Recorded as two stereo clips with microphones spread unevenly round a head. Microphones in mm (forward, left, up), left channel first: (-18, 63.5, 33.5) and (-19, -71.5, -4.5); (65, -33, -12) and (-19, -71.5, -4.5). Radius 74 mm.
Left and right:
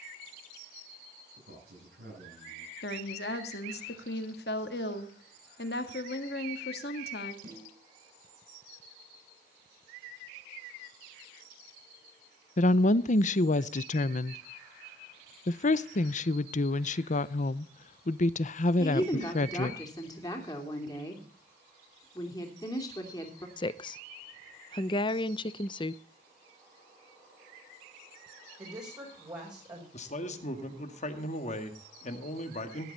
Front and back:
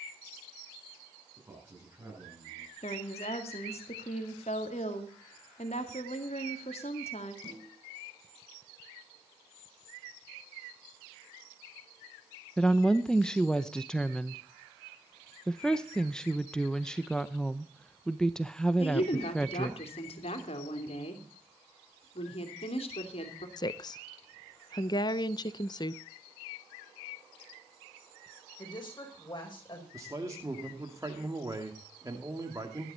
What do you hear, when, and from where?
1.4 s a man speaking: 85° right, 9.5 m
2.8 s a woman speaking: 65° left, 1.9 m
7.4 s a snare drum: 110° right, 9 m
12.6 s a woman speaking: 95° left, 0.6 m
18.8 s a woman speaking: 20° left, 3 m
23.6 s a woman speaking: 25° left, 0.5 m
28.6 s a woman speaking: 25° right, 5 m
29.9 s a man speaking: 130° left, 2 m